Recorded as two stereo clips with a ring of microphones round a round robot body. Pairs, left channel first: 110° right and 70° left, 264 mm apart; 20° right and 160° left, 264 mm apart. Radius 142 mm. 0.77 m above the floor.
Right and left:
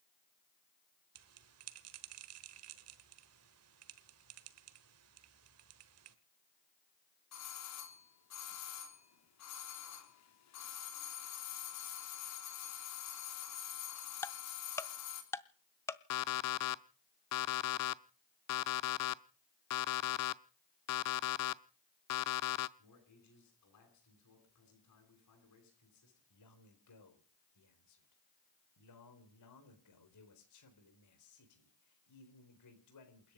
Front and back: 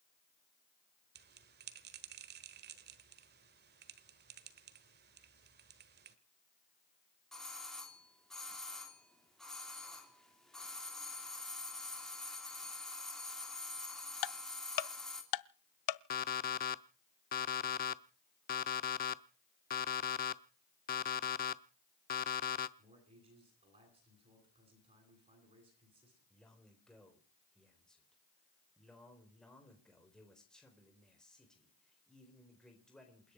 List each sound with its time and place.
1.1 s a bell: 105° left, 1.3 m
7.3 s a doorbell: 110° right, 3 m
14.2 s ticking: 30° right, 0.6 m
16.1 s an alarm clock: 80° right, 0.6 m
22.8 s a man speaking: 135° right, 9.5 m
26.3 s a man speaking: 110° right, 4 m